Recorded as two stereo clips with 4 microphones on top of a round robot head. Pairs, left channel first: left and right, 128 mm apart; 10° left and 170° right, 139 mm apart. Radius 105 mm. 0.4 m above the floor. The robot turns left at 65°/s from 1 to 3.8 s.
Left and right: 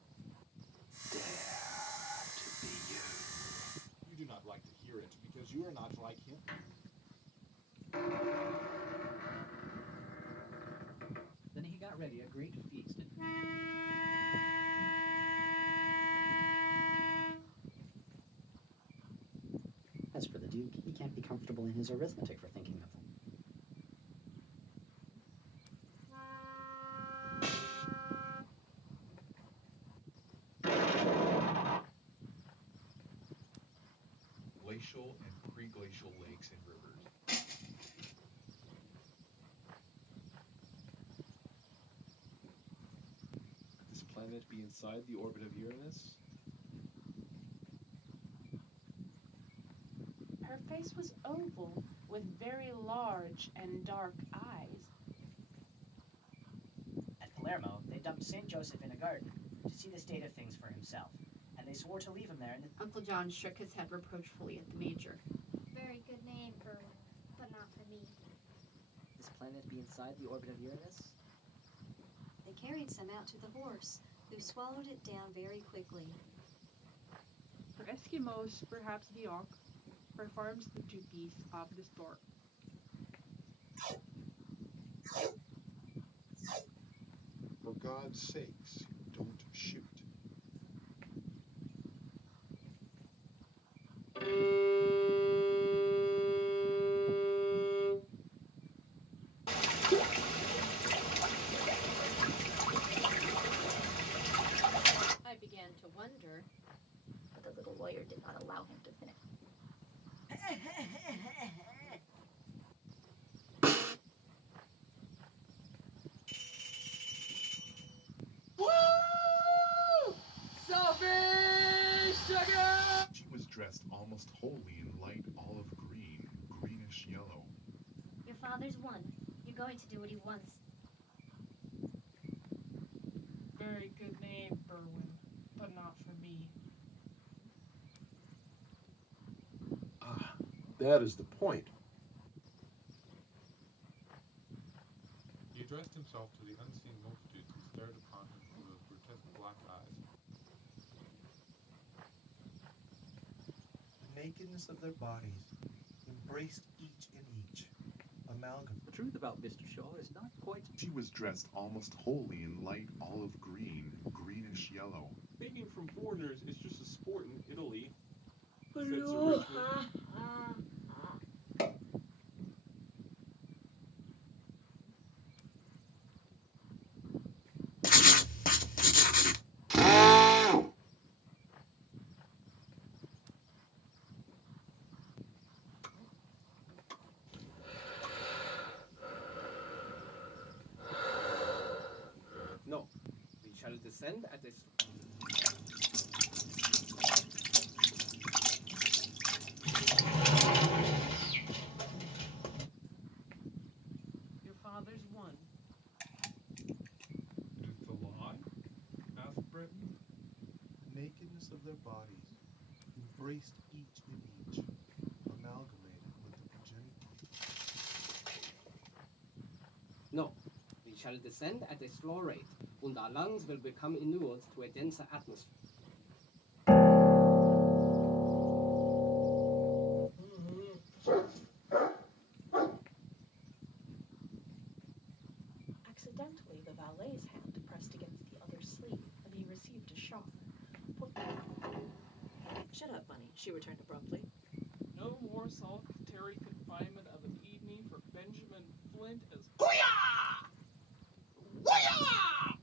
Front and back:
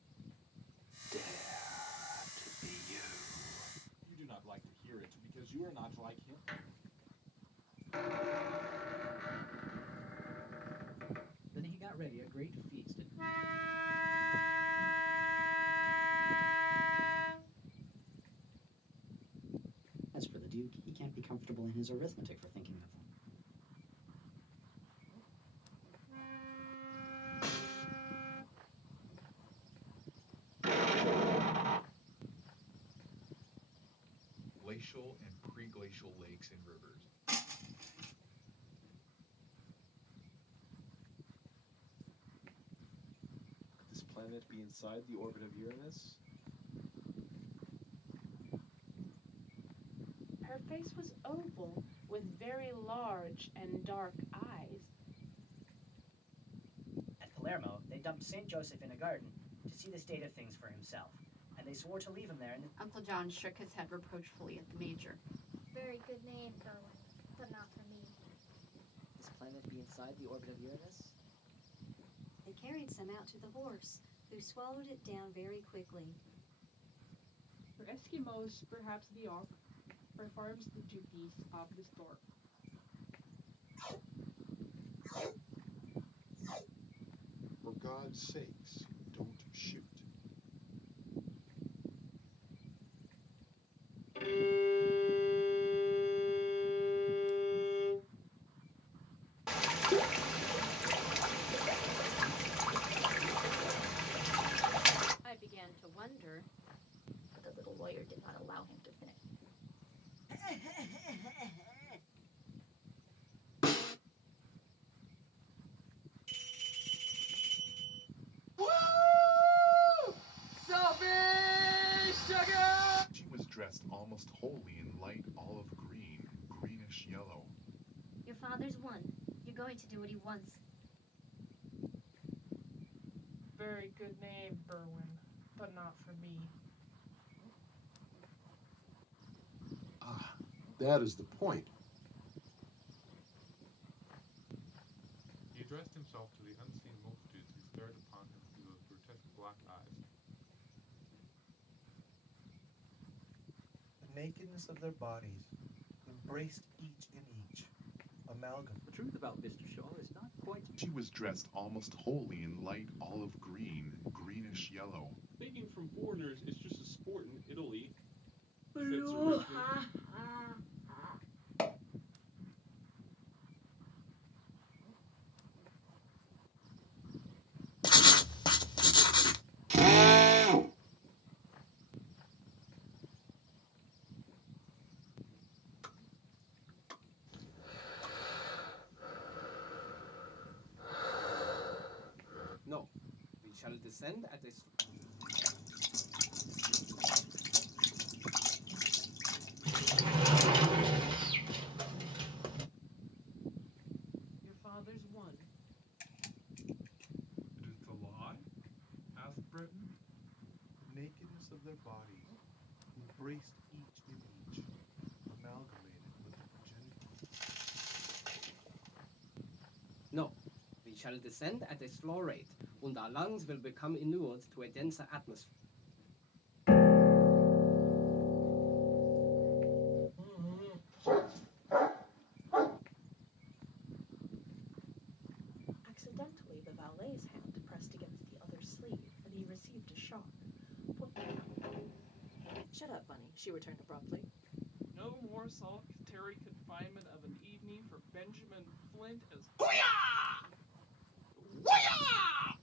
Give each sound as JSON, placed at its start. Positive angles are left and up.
{"t": 1.1, "sound": "whispering", "azimuth_deg": -115, "distance_m": 0.8}
{"t": 4.0, "sound": "a man speaking", "azimuth_deg": -140, "distance_m": 1.0}
{"t": 6.5, "sound": "a squeak", "azimuth_deg": 95, "distance_m": 0.6}
{"t": 11.5, "sound": "a man speaking", "azimuth_deg": 125, "distance_m": 1.0}
{"t": 13.2, "sound": "a flute", "azimuth_deg": 100, "distance_m": 1.3}
{"t": 20.1, "sound": "a man speaking", "azimuth_deg": -155, "distance_m": 1.2}
{"t": 26.1, "sound": "a flute", "azimuth_deg": -160, "distance_m": 0.6}
{"t": 27.4, "sound": "a snare drum", "azimuth_deg": 70, "distance_m": 1.6}
{"t": 30.6, "sound": "an explosion", "azimuth_deg": 145, "distance_m": 1.1}
{"t": 34.6, "sound": "a man speaking", "azimuth_deg": 90, "distance_m": 1.6}
{"t": 37.3, "sound": "breaking glass", "azimuth_deg": 115, "distance_m": 1.1}
{"t": 43.8, "sound": "a man speaking", "azimuth_deg": 70, "distance_m": 1.4}
{"t": 50.4, "sound": "a woman speaking", "azimuth_deg": -65, "distance_m": 1.1}
{"t": 57.2, "sound": "a man speaking", "azimuth_deg": 120, "distance_m": 2.0}
{"t": 62.8, "sound": "a woman speaking", "azimuth_deg": 105, "distance_m": 1.9}
{"t": 65.7, "sound": "a woman speaking", "azimuth_deg": 135, "distance_m": 1.7}
{"t": 69.2, "sound": "a man speaking", "azimuth_deg": -130, "distance_m": 0.8}
{"t": 72.5, "sound": "a woman speaking", "azimuth_deg": -60, "distance_m": 1.1}
{"t": 77.8, "sound": "a woman speaking", "azimuth_deg": -15, "distance_m": 1.0}
{"t": 83.8, "sound": "tape being pulled", "azimuth_deg": -75, "distance_m": 0.7}
{"t": 87.6, "sound": "a man speaking", "azimuth_deg": 55, "distance_m": 1.0}
{"t": 94.2, "sound": "a violin", "azimuth_deg": 40, "distance_m": 0.8}
{"t": 99.5, "sound": "a bird", "azimuth_deg": 105, "distance_m": 1.2}
{"t": 105.2, "sound": "a woman speaking", "azimuth_deg": 85, "distance_m": 1.0}
{"t": 107.3, "sound": "a woman speaking", "azimuth_deg": 50, "distance_m": 1.7}
{"t": 110.3, "sound": "laughter", "azimuth_deg": 35, "distance_m": 1.5}
{"t": 113.6, "sound": "a snare drum", "azimuth_deg": -30, "distance_m": 1.1}
{"t": 116.3, "sound": "a bell", "azimuth_deg": 175, "distance_m": 1.8}
{"t": 118.6, "sound": "a shout", "azimuth_deg": 125, "distance_m": 2.0}
{"t": 123.1, "sound": "a man speaking", "azimuth_deg": 105, "distance_m": 1.5}
{"t": 128.3, "sound": "a woman speaking", "azimuth_deg": 95, "distance_m": 1.8}
{"t": 133.6, "sound": "a woman speaking", "azimuth_deg": 115, "distance_m": 1.9}
{"t": 140.0, "sound": "a man speaking", "azimuth_deg": 150, "distance_m": 1.0}
{"t": 145.5, "sound": "a man speaking", "azimuth_deg": -90, "distance_m": 1.1}
{"t": 154.0, "sound": "a man speaking", "azimuth_deg": 120, "distance_m": 1.9}
{"t": 158.9, "sound": "a man speaking", "azimuth_deg": -125, "distance_m": 0.8}
{"t": 160.8, "sound": "a man speaking", "azimuth_deg": 110, "distance_m": 0.8}
{"t": 165.4, "sound": "a man speaking", "azimuth_deg": 150, "distance_m": 1.1}
{"t": 168.8, "sound": "laughter", "azimuth_deg": 120, "distance_m": 1.5}
{"t": 171.6, "sound": "a pop", "azimuth_deg": 90, "distance_m": 0.7}
{"t": 177.8, "sound": "writing", "azimuth_deg": 70, "distance_m": 0.5}
{"t": 179.7, "sound": "a drill", "azimuth_deg": 180, "distance_m": 0.7}
{"t": 185.8, "sound": "a pop", "azimuth_deg": 105, "distance_m": 1.8}
{"t": 187.3, "sound": "breathing", "azimuth_deg": 60, "distance_m": 0.9}
{"t": 192.7, "sound": "a man speaking", "azimuth_deg": 150, "distance_m": 1.0}
{"t": 194.8, "sound": "a splash", "azimuth_deg": 15, "distance_m": 0.5}
{"t": 199.7, "sound": "a sliding door", "azimuth_deg": 135, "distance_m": 0.8}
{"t": 204.4, "sound": "a woman speaking", "azimuth_deg": 30, "distance_m": 1.0}
{"t": 206.0, "sound": "a camera shutter", "azimuth_deg": 10, "distance_m": 0.7}
{"t": 207.6, "sound": "a man speaking", "azimuth_deg": 110, "distance_m": 2.0}
{"t": 210.8, "sound": "a man speaking", "azimuth_deg": -100, "distance_m": 1.0}
{"t": 217.0, "sound": "a crack", "azimuth_deg": 130, "distance_m": 1.6}
{"t": 220.1, "sound": "a man speaking", "azimuth_deg": 95, "distance_m": 0.9}
{"t": 226.7, "sound": "a piano", "azimuth_deg": 20, "distance_m": 0.6}
{"t": 230.2, "sound": "a dog barking", "azimuth_deg": 105, "distance_m": 0.9}
{"t": 235.8, "sound": "a woman speaking", "azimuth_deg": 75, "distance_m": 1.7}
{"t": 241.2, "sound": "a sliding door", "azimuth_deg": 25, "distance_m": 0.9}
{"t": 242.7, "sound": "a woman speaking", "azimuth_deg": 70, "distance_m": 1.1}
{"t": 244.9, "sound": "a woman speaking", "azimuth_deg": 105, "distance_m": 1.5}
{"t": 249.6, "sound": "a shout", "azimuth_deg": 80, "distance_m": 1.5}